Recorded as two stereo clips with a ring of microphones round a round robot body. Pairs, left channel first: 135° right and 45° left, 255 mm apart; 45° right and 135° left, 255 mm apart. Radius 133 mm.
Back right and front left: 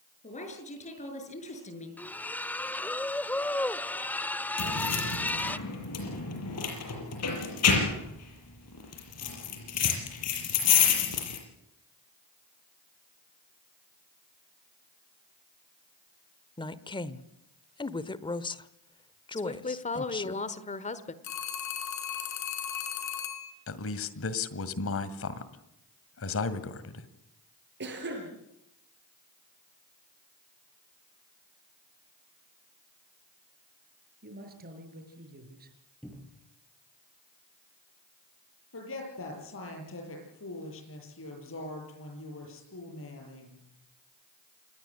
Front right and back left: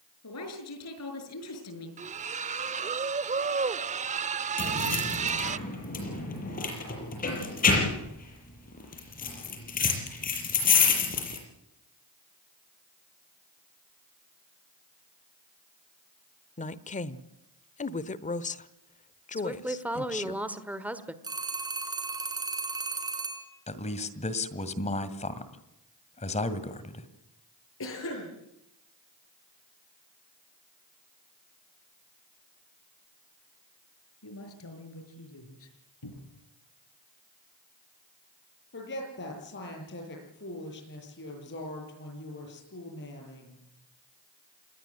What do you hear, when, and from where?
0.2 s a woman speaking: 70° right, 6.5 m
2.0 s a splash: 150° left, 0.7 m
4.6 s keys jangling: 105° right, 6.5 m
16.6 s a woman speaking: 80° right, 1.0 m
19.4 s a woman speaking: 150° right, 1.6 m
21.2 s a phone ringing: 150° right, 3.5 m
23.7 s a man speaking: 105° right, 2 m
27.8 s a cough: 5° right, 9 m
34.2 s a man speaking: 10° right, 6 m
36.0 s a cupboard door: 50° right, 4.5 m
38.7 s a woman speaking: 95° right, 8.5 m